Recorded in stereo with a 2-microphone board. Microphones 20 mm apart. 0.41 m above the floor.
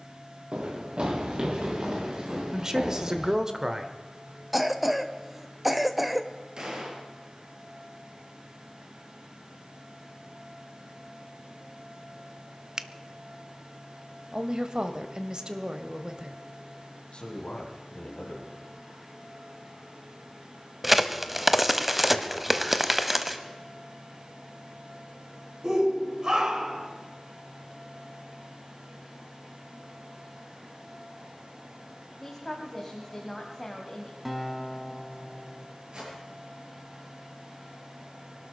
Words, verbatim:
I'm sure this is a girl's cry. Only her father and Mister Rory were with her. So do I, in another way. These propositions did not sound in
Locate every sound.
0.5 s running footsteps: 55° right (ahead or behind), 3 m; by 3.4 s 45° right (ahead or behind), 4.5 m
2.5 s a man speaking: 35° right (ahead or behind), 1.5 m
4.5 s a cough: 5° right (ahead or behind), 1.2 m
6.6 s a gunshot: 40° right (ahead or behind), 3.5 m
12.8 s a finger snap: 40° right (ahead or behind), 0.6 m
14.3 s a woman speaking: 45° right (ahead or behind), 1.5 m
17.1 s a man speaking: 70° left (ahead or behind), 2.5 m
20.8 s a crack: 10° right (ahead or behind), 0.9 m
25.6 s a shout: 40° right (ahead or behind), 2 m
32.2 s a woman speaking: 10° left (ahead or behind), 2 m
34.2 s a guitar: 10° right (ahead or behind), 1.8 m
35.9 s a whoosh: 55° right (ahead or behind), 7.5 m